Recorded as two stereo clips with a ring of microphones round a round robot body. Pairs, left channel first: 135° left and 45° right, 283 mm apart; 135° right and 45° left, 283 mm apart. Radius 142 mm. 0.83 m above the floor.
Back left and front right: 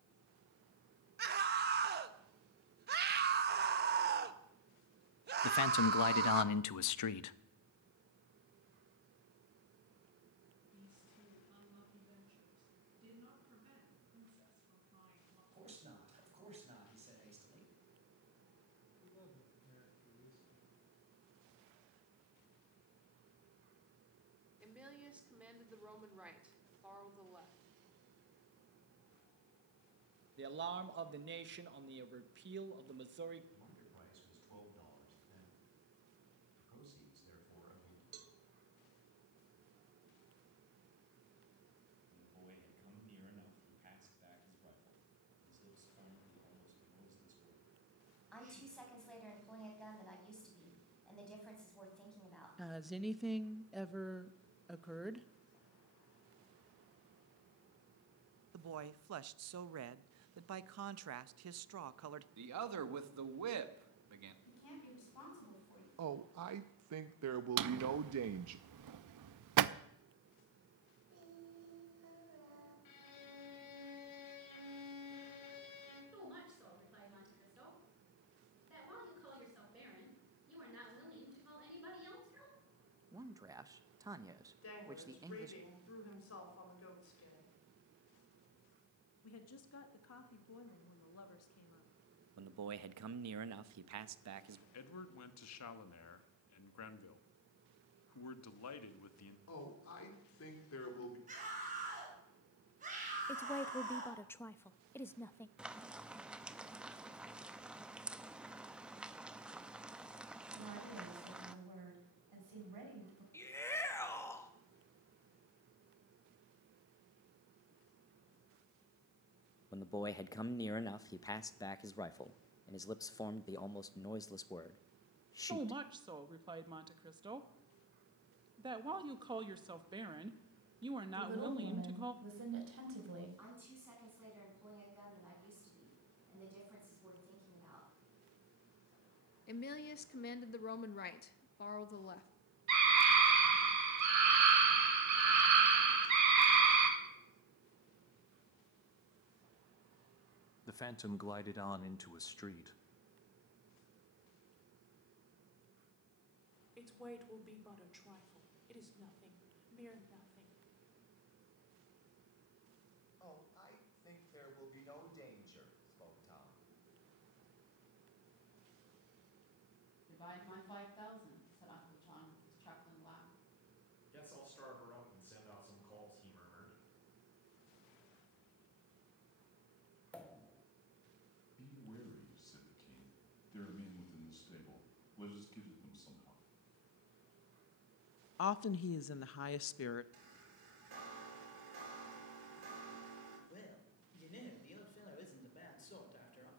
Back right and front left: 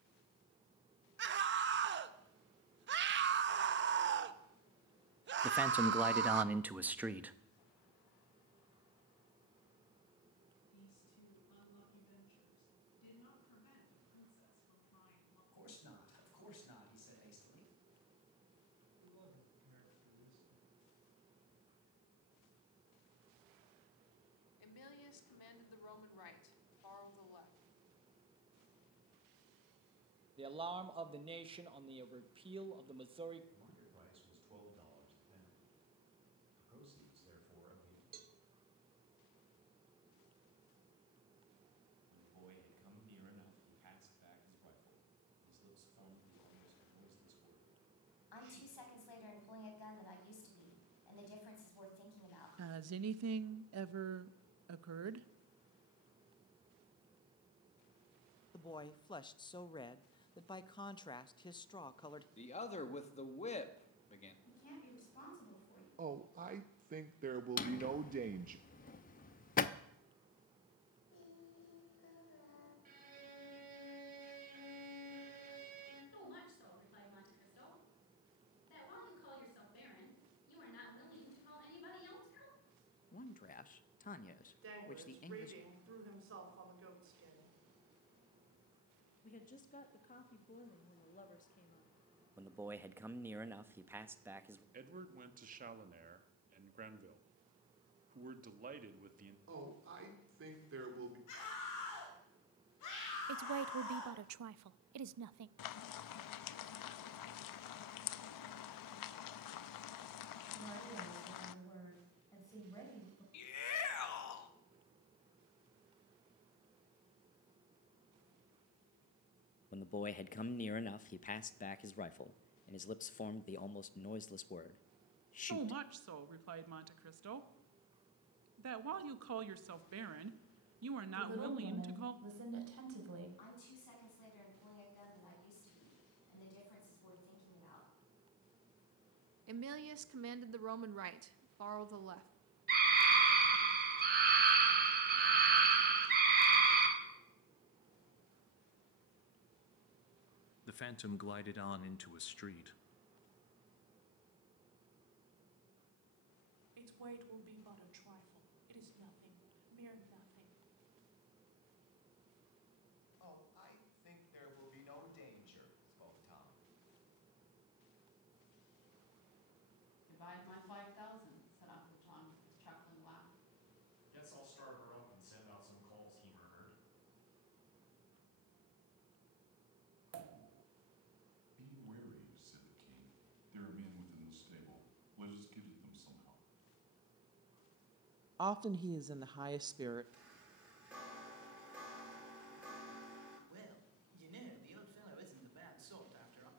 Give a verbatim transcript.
The phantom glided on into a street. Of course not, of course not, he said hastily. Emilius commanded the Roman right, borrow the left. The alarm of the nation on the repeal of the Missouri market price was twelve dollars a pound. The proceeds, therefore, of the the boy had come near enough to pass back his rifle. His lips formed the almost voiceless word. I'm two seconds later and pulling a gun than I used to be, and the difference is worth thinking about. Has anything ever occurred? The boy flushed so red that by contrast his straw colored. The other with the whip began. He can't be responsible for it. Oh, I think there will be no danger. So much so, replied Monte Cristo, that while you call yourself Baron, you are not willing to call anybody else Colonel? One trash, Tanya's, Danglers, which the English raging, threw himself on the goat skin. We had just got the coffee boiling when the lovers came up. When the boy had come near enough, he passed back his... Edward went to Challoner and Granville, who were delighted with the... Oh, I think there will be... Its weight will be but a trifle. It is nothing. And seemed ready. Yeah! When the boy had come near enough, he passed back his rifle, and his lips formed the almost noiseless word, shoot. So much so, replied Monte Cristo, that while you call yourself Baron, you are not willing to call... listened attentively. I'm two seconds later and pulling a gun than I used to be, and the difference is worth thinking about. Emilius commanded the Roman right, borrow the left. The phantom glided on into a street. Its weight will be but a trifle. It is nothing, mere nothing. Oh, I think there will be no danger, spoke Tom. Divide my five thousand, said Uncle John with his chuckling laugh. Guess I'll start her up and send out some calls, he murmured. Be wary, said the king. There are men within the stable. Let us get at them somehow. Often he is in the highest spirit. Well, you know, the old fellow isn't a bad sort after all.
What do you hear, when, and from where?
1.2 s a scream: 5° left, 1.0 m
5.4 s a man speaking: 130° left, 0.7 m
10.7 s a woman speaking: 120° right, 7.5 m
15.5 s a man speaking: 115° right, 5 m
19.0 s a man speaking: 55° left, 5 m
24.6 s a woman speaking: 130° right, 2 m
30.4 s a man speaking: 20° right, 1.2 m
33.5 s a man speaking: 25° right, 6 m
38.1 s a cowbell: 10° right, 1.4 m
42.1 s a man speaking: 20° left, 5 m
48.3 s a woman speaking: 135° right, 5 m
52.6 s a woman speaking: 45° left, 0.8 m
58.5 s a man speaking: 65° right, 0.7 m
62.4 s a man speaking: 70° right, 1.3 m
64.5 s a woman speaking: 160° left, 6.5 m
66.0 s a man speaking: 15° right, 0.6 m
67.6 s a drawer: 70° right, 0.6 m
71.1 s singing: 85° right, 4 m
72.8 s a violin: 110° left, 3 m
76.1 s a woman speaking: 130° right, 9.5 m
83.1 s a man speaking: 110° right, 0.8 m
84.6 s a woman speaking: 90° left, 4.5 m
89.2 s a woman speaking: 165° left, 1.7 m
92.4 s a man speaking: 35° right, 0.9 m
94.7 s a man speaking: 105° left, 1.3 m
99.5 s a man speaking: 95° left, 2.5 m
101.3 s a scream: 110° right, 6 m
103.3 s a woman speaking: 55° left, 0.6 m
105.6 s frying: 130° right, 0.6 m
110.5 s a woman speaking: 55° right, 6.5 m
113.3 s a shout: 145° right, 1.3 m
119.7 s a man speaking: 160° right, 0.6 m
125.5 s a woman speaking: 25° left, 1.2 m
131.1 s a woman speaking: straight ahead, 4.5 m
133.4 s a woman speaking: 130° right, 9 m
139.5 s a woman speaking: 80° left, 0.7 m
142.7 s a scream: 15° right, 5 m
150.7 s a man speaking: 155° right, 0.6 m
156.8 s a woman speaking: 45° left, 3 m
163.2 s a man speaking: 145° right, 3.5 m
170.1 s a woman speaking: 150° right, 7.5 m
174.1 s a man speaking: 140° right, 8.5 m
180.1 s a pop: 50° left, 0.6 m
181.6 s a man speaking: 55° left, 5.5 m
188.4 s a woman speaking: 115° left, 0.6 m
190.1 s a chime: 40° right, 7 m
193.5 s a man speaking: 70° left, 3.5 m